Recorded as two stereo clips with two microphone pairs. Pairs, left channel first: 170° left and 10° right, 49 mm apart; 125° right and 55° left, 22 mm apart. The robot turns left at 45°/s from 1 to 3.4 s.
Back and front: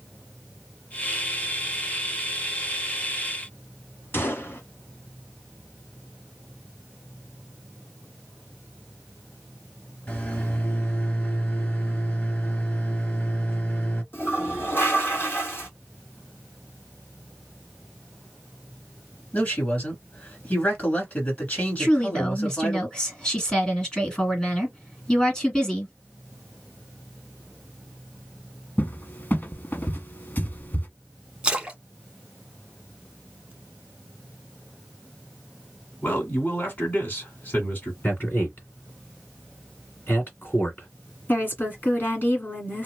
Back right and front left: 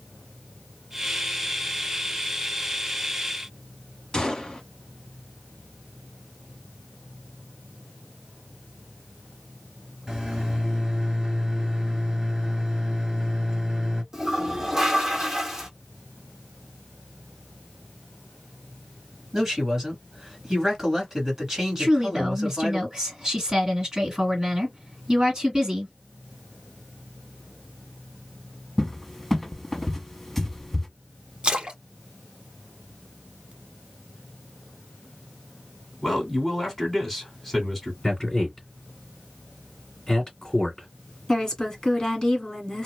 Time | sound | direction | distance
4.1 | a gunshot | 170° right | 1.3 m
10.1 | a microwave | 115° left | 1.7 m
14.1 | a toilet flushing | 125° left | 1.3 m
19.3 | a man speaking | 120° left | 1.8 m
21.8 | a woman speaking | 105° left | 2 m
28.8 | a cupboard door | 155° left | 0.6 m
31.4 | a splash | 50° left | 0.7 m
36.0 | a man speaking | 145° left | 2 m
38.0 | a man speaking | straight behind | 1.8 m
41.3 | a woman speaking | 170° right | 1.6 m